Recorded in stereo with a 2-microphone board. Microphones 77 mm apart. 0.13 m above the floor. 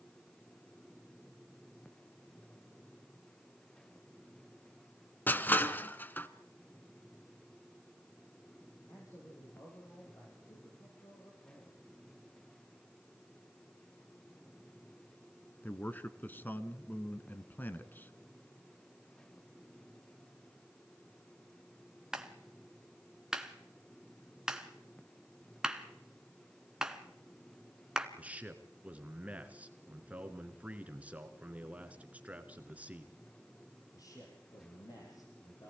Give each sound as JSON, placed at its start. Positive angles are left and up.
{"t": 5.3, "sound": "crushing", "side_deg": 25, "distance_m": 1.2}
{"t": 8.9, "sound": "a man speaking", "side_deg": 40, "distance_m": 6.0}
{"t": 15.6, "sound": "a man speaking", "side_deg": 25, "distance_m": 1.3}
{"t": 22.1, "sound": "a clap", "side_deg": -10, "distance_m": 1.5}
{"t": 28.2, "sound": "a man speaking", "side_deg": -20, "distance_m": 2.0}
{"t": 33.9, "sound": "a man speaking", "side_deg": 45, "distance_m": 6.5}